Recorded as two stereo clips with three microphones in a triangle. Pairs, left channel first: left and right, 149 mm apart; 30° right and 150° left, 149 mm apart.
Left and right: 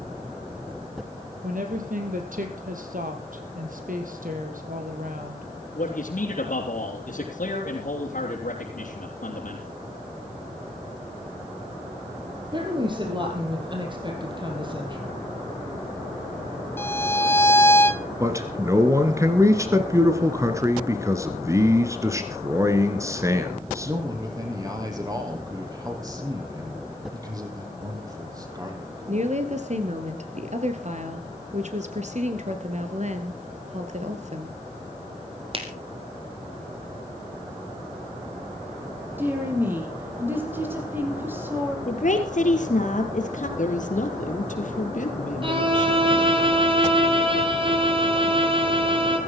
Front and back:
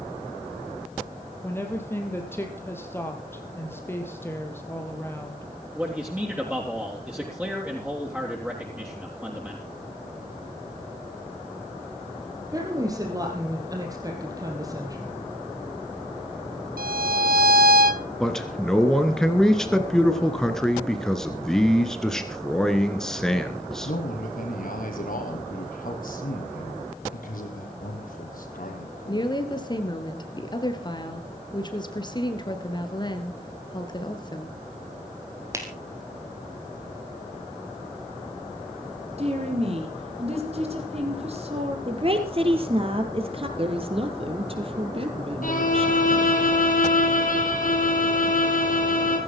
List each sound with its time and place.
1.4 s a woman speaking: 105° right, 3 m
5.8 s a man speaking: 70° left, 3 m
12.5 s a woman speaking: 145° right, 3 m
16.8 s a violin: 160° left, 0.7 m
18.2 s a man speaking: 110° right, 1.6 m
23.9 s a man speaking: 30° right, 4 m
29.1 s a woman speaking: 80° right, 2.5 m
35.5 s a finger snap: 140° right, 3 m
39.2 s a woman speaking: 165° right, 4 m
41.9 s a woman speaking: 105° left, 3 m
43.6 s a woman speaking: 105° left, 3 m
45.4 s a violin: 40° right, 3 m